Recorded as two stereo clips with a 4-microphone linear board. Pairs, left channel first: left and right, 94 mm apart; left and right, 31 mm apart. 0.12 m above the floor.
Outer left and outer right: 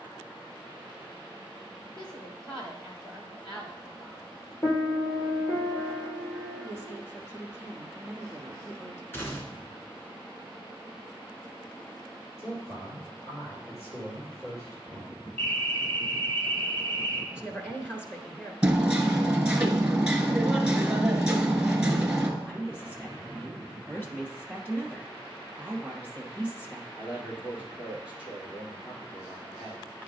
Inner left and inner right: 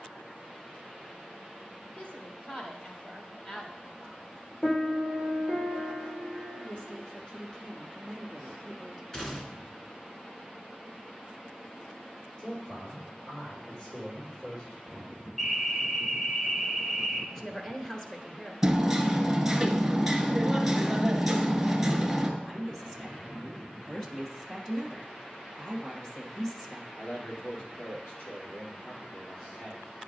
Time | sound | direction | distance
2.0 | a woman speaking | 55° left (ahead or behind) | 2.5 m
4.6 | a piano | 35° left (ahead or behind) | 2 m
6.6 | a woman speaking | 25° left (ahead or behind) | 1.5 m
9.1 | a gunshot | 25° left (ahead or behind) | 1.2 m
12.4 | a man speaking | 35° left (ahead or behind) | 3 m
15.4 | an alarm | 20° left (ahead or behind) | 2 m
17.3 | a woman speaking | 20° left (ahead or behind) | 1.3 m
18.6 | hammering | 10° right (ahead or behind) | 1.2 m
22.4 | a woman speaking | 20° left (ahead or behind) | 2 m
27.0 | a man speaking | 55° left (ahead or behind) | 3.5 m